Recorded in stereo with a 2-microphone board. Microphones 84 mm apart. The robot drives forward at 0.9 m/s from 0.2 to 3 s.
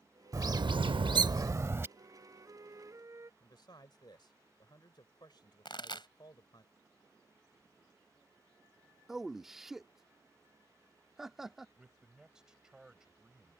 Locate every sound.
0.3 s a bird: 45° right (ahead or behind); by 1.9 s 30° right (ahead or behind)
2.0 s a flute: 45° right (ahead or behind); by 3.3 s 35° right (ahead or behind)
3.4 s a man speaking: 60° left (ahead or behind)
5.7 s a pop: 70° left (ahead or behind)
9.1 s a man speaking: 5° right (ahead or behind)
11.8 s a man speaking: 10° right (ahead or behind)